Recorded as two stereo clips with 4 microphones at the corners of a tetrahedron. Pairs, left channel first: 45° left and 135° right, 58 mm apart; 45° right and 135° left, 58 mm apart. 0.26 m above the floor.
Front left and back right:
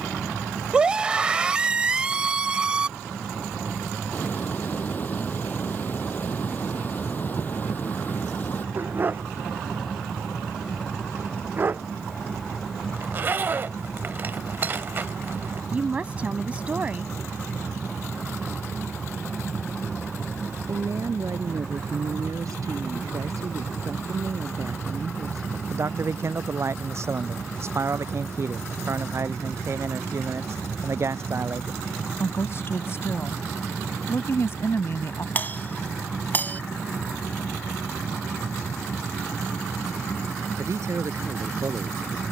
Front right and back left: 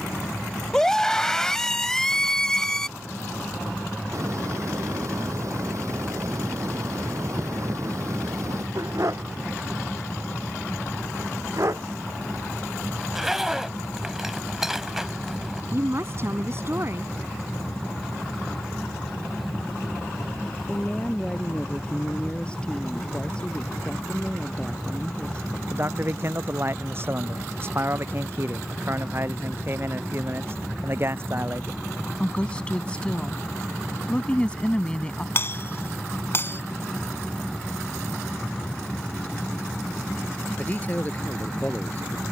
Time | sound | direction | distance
0.7 | a scream | 110° right | ?
4.1 | a hiss | 105° left | ?
8.8 | a dog barking | 170° left | ?
13.0 | a zipper | 145° right | ?
15.7 | a woman speaking | 165° left | ?
20.7 | a woman speaking | 115° right | ?
25.7 | a man speaking | 175° right | ?
32.2 | a woman speaking | 20° left | ?
35.4 | a doorbell | 5° right | ?
40.6 | a man speaking | 105° right | ?